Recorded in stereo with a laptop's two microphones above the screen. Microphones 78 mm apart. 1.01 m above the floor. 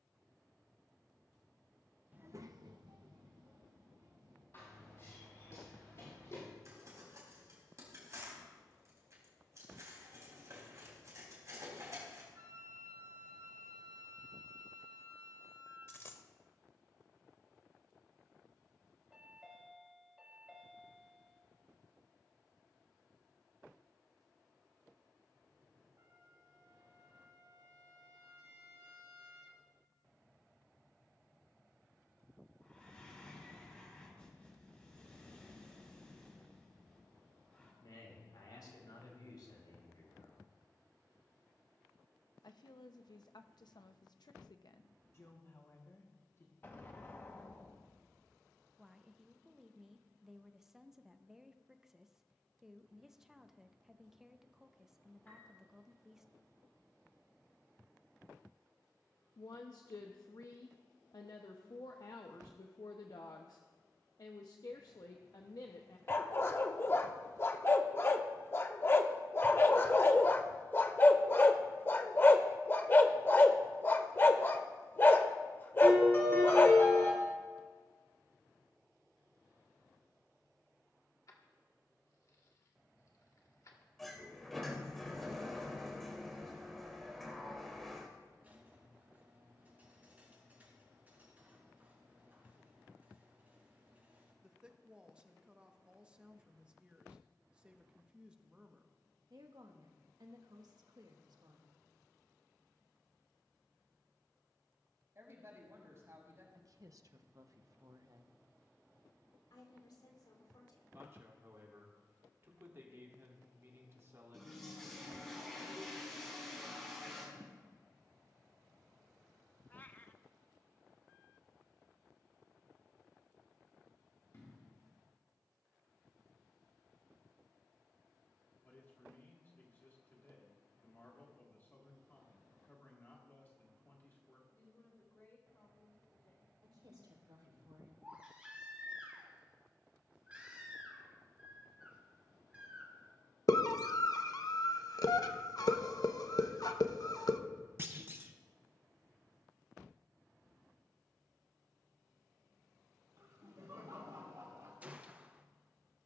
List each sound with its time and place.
2.1 s a child speaking: 20° right (ahead or behind), 0.8 m; by 4.4 s 70° right (ahead or behind), 3.5 m
4.5 s running footsteps: 35° left (ahead or behind), 6.5 m; by 6.5 s 40° left (ahead or behind), 7.5 m
6.7 s crumpling: 45° right (ahead or behind), 3.5 m
12.3 s a flute: 60° right (ahead or behind), 5 m
15.9 s a dropped coin: 35° left (ahead or behind), 0.9 m
19.1 s a chime: 15° right (ahead or behind), 2.5 m
26.0 s a trumpet: 55° right (ahead or behind), 2 m
32.6 s breathing: 20° left (ahead or behind), 4 m
37.8 s a man speaking: 70° left (ahead or behind), 4 m
42.4 s a woman speaking: 70° left (ahead or behind), 0.7 m
45.1 s a woman speaking: 40° left (ahead or behind), 1.3 m
46.6 s an explosion: 30° left (ahead or behind), 1.1 m
48.8 s a woman speaking: 5° right (ahead or behind), 0.7 m
55.3 s a piano: 30° left (ahead or behind), 3 m
59.4 s a woman speaking: 60° left (ahead or behind), 0.8 m
66.1 s a dog barking: 35° left (ahead or behind), 0.9 m
69.4 s a dog barking: 30° left (ahead or behind), 0.7 m
75.8 s a piano: 30° left (ahead or behind), 2.5 m
81.3 s keys jangling: 50° left (ahead or behind), 1.7 m
84.0 s a sliding door: 5° left (ahead or behind), 3 m
88.4 s a squeak: 20° right (ahead or behind), 5.5 m
94.4 s a woman speaking: 15° right (ahead or behind), 1.2 m
99.3 s a woman speaking: 65° right (ahead or behind), 1.5 m
105.2 s a woman speaking: 40° right (ahead or behind), 6 m
106.5 s a woman speaking: 50° right (ahead or behind), 0.9 m
109.5 s a woman speaking: 80° left, 3.5 m
110.9 s a man speaking: 35° right (ahead or behind), 3 m
114.3 s a toilet flushing: 5° left (ahead or behind), 3.5 m
117.3 s a thud: 20° right (ahead or behind), 0.7 m
119.7 s a cat meowing: 25° left (ahead or behind), 0.5 m
124.3 s an explosion: 40° left (ahead or behind), 3 m
128.6 s a man speaking: 30° left (ahead or behind), 1.8 m
134.5 s a woman speaking: 35° left (ahead or behind), 4.5 m
136.6 s a woman speaking: 80° right, 4 m
138.0 s a baby crying: 20° right (ahead or behind), 1.8 m
143.5 s a scream: 55° left (ahead or behind), 0.9 m
147.8 s a clunk: 35° right (ahead or behind), 0.6 m
153.2 s laughter: 50° right (ahead or behind), 4 m
154.8 s a gunshot: 20° right (ahead or behind), 0.6 m